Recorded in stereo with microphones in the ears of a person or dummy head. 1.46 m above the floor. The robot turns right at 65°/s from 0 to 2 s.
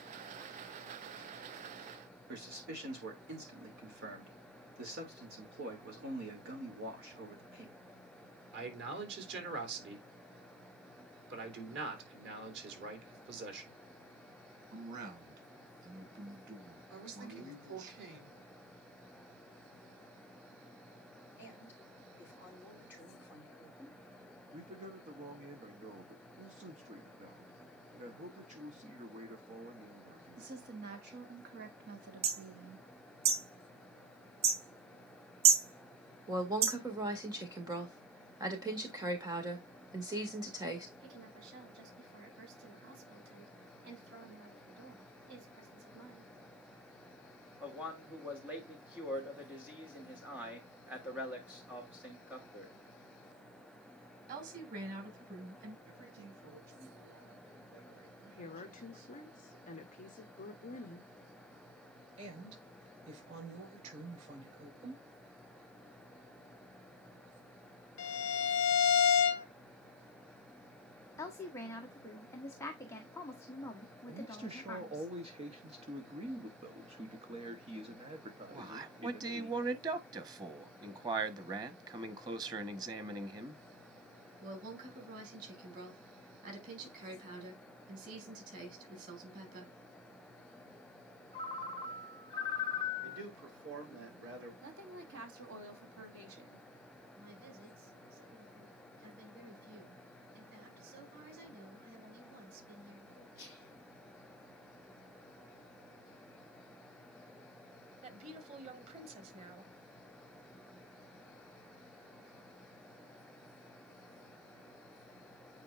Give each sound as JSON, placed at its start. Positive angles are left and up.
{"t": 2.3, "sound": "a man speaking", "side_deg": -60, "distance_m": 2.5}
{"t": 8.5, "sound": "a man speaking", "side_deg": -60, "distance_m": 3.5}
{"t": 14.7, "sound": "a man speaking", "side_deg": -40, "distance_m": 5.5}
{"t": 16.9, "sound": "a woman speaking", "side_deg": -60, "distance_m": 4.0}
{"t": 21.4, "sound": "a woman speaking", "side_deg": -15, "distance_m": 3.0}
{"t": 24.5, "sound": "a man speaking", "side_deg": -45, "distance_m": 1.0}
{"t": 30.4, "sound": "a woman speaking", "side_deg": -60, "distance_m": 1.4}
{"t": 32.2, "sound": "hammering", "side_deg": -30, "distance_m": 1.8}
{"t": 36.3, "sound": "a woman speaking", "side_deg": -25, "distance_m": 2.0}
{"t": 41.0, "sound": "a woman speaking", "side_deg": -75, "distance_m": 5.0}
{"t": 47.6, "sound": "a man speaking", "side_deg": -15, "distance_m": 2.5}
{"t": 54.3, "sound": "a woman speaking", "side_deg": -40, "distance_m": 5.0}
{"t": 55.9, "sound": "a man speaking", "side_deg": -80, "distance_m": 4.5}
{"t": 58.4, "sound": "a woman speaking", "side_deg": 30, "distance_m": 0.9}
{"t": 62.2, "sound": "a woman speaking", "side_deg": -35, "distance_m": 4.5}
{"t": 68.0, "sound": "a violin", "side_deg": 55, "distance_m": 1.2}
{"t": 71.2, "sound": "a woman speaking", "side_deg": 5, "distance_m": 1.1}
{"t": 74.1, "sound": "a man speaking", "side_deg": -35, "distance_m": 1.0}
{"t": 78.5, "sound": "a man speaking", "side_deg": -20, "distance_m": 1.2}
{"t": 84.4, "sound": "a woman speaking", "side_deg": -40, "distance_m": 5.5}
{"t": 91.3, "sound": "a ringtone", "side_deg": 20, "distance_m": 2.0}
{"t": 93.0, "sound": "a man speaking", "side_deg": -65, "distance_m": 6.0}
{"t": 94.6, "sound": "a woman speaking", "side_deg": -75, "distance_m": 2.5}
{"t": 97.2, "sound": "a woman speaking", "side_deg": -55, "distance_m": 5.5}
{"t": 103.3, "sound": "whispering", "side_deg": -20, "distance_m": 4.0}
{"t": 108.0, "sound": "a woman speaking", "side_deg": -30, "distance_m": 1.7}